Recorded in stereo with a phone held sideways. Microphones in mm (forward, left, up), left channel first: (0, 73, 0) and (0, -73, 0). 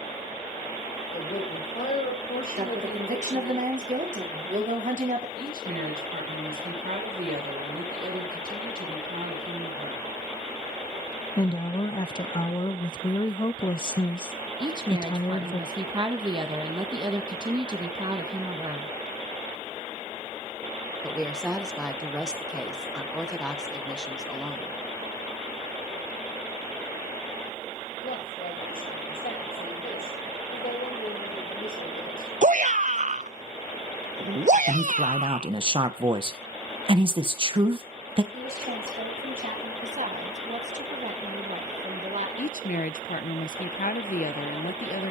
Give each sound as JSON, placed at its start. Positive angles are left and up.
{"t": 1.1, "sound": "a woman speaking", "side_deg": 60, "distance_m": 6.0}
{"t": 2.6, "sound": "a woman speaking", "side_deg": -60, "distance_m": 4.0}
{"t": 5.4, "sound": "a woman speaking", "side_deg": -85, "distance_m": 6.5}
{"t": 11.4, "sound": "a woman speaking", "side_deg": 35, "distance_m": 0.7}
{"t": 14.6, "sound": "a woman speaking", "side_deg": -30, "distance_m": 1.5}
{"t": 21.0, "sound": "a woman speaking", "side_deg": -5, "distance_m": 1.5}
{"t": 28.0, "sound": "a woman speaking", "side_deg": 80, "distance_m": 7.0}
{"t": 32.4, "sound": "a shout", "side_deg": -55, "distance_m": 0.5}
{"t": 34.7, "sound": "a man speaking", "side_deg": -35, "distance_m": 1.3}
{"t": 38.3, "sound": "a woman speaking", "side_deg": -80, "distance_m": 8.0}
{"t": 39.8, "sound": "a woman speaking", "side_deg": -55, "distance_m": 1.6}
{"t": 42.4, "sound": "a woman speaking", "side_deg": 65, "distance_m": 0.9}